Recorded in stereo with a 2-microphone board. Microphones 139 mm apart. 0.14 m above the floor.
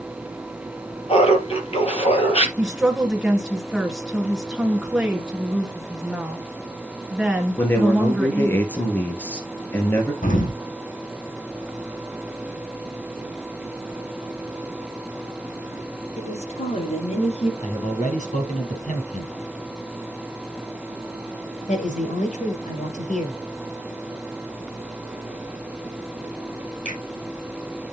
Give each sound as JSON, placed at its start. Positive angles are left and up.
{"t": 1.1, "sound": "laughter", "side_deg": 45, "distance_m": 3.0}
{"t": 2.6, "sound": "a woman speaking", "side_deg": -5, "distance_m": 2.5}
{"t": 7.6, "sound": "a man speaking", "side_deg": 15, "distance_m": 2.5}
{"t": 10.2, "sound": "an explosion", "side_deg": 70, "distance_m": 5.5}
{"t": 16.2, "sound": "a woman speaking", "side_deg": 50, "distance_m": 3.5}
{"t": 17.6, "sound": "a man speaking", "side_deg": 65, "distance_m": 3.5}
{"t": 21.7, "sound": "a woman speaking", "side_deg": 65, "distance_m": 2.5}
{"t": 26.9, "sound": "a finger snap", "side_deg": 60, "distance_m": 5.0}